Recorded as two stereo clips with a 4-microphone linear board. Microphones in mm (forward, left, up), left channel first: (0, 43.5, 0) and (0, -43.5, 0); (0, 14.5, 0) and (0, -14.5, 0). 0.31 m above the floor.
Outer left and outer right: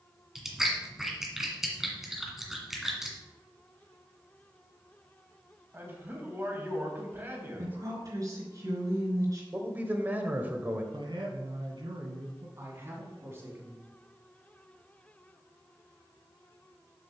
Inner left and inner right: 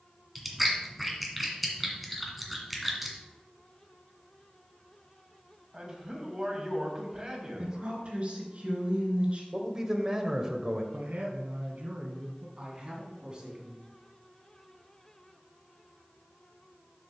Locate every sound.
0.3 s chewing: 5° right (ahead or behind), 1.9 m
5.7 s a man speaking: 25° right (ahead or behind), 2 m
7.6 s a woman speaking: 45° right (ahead or behind), 3.5 m
9.5 s a man speaking: 25° right (ahead or behind), 1.2 m
10.9 s a man speaking: 65° right (ahead or behind), 2.5 m
12.6 s a man speaking: 30° right (ahead or behind), 3 m